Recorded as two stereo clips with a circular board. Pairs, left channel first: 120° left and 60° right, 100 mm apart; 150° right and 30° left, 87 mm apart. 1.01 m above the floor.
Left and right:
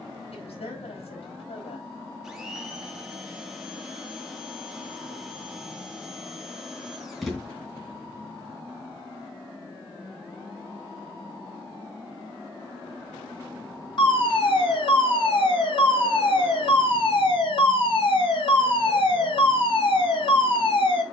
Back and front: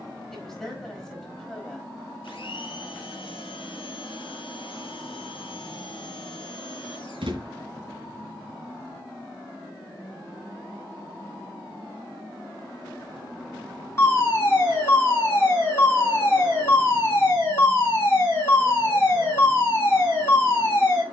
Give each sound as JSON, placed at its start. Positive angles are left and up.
{"t": 0.3, "sound": "a woman speaking", "azimuth_deg": 125, "distance_m": 4.5}
{"t": 2.2, "sound": "a blender", "azimuth_deg": -145, "distance_m": 1.8}
{"t": 7.2, "sound": "a thud", "azimuth_deg": 30, "distance_m": 2.5}
{"t": 14.0, "sound": "a fire alarm", "azimuth_deg": 150, "distance_m": 4.0}